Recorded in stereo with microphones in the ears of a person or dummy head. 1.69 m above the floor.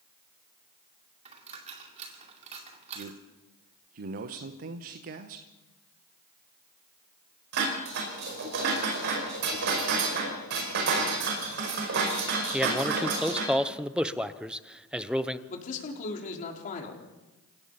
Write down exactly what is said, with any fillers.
You, you know something? She gasped. He had one or two close calls from the bushwhackers as roving... But this conclusion is not final.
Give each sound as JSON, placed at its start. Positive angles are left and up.
{"t": 1.2, "sound": "a dropped coin", "side_deg": -35, "distance_m": 2.0}
{"t": 3.0, "sound": "a man speaking", "side_deg": -45, "distance_m": 0.9}
{"t": 7.5, "sound": "dishes clattering", "side_deg": -60, "distance_m": 5.0}
{"t": 12.5, "sound": "a man speaking", "side_deg": 0, "distance_m": 1.0}
{"t": 15.5, "sound": "a man speaking", "side_deg": 45, "distance_m": 4.0}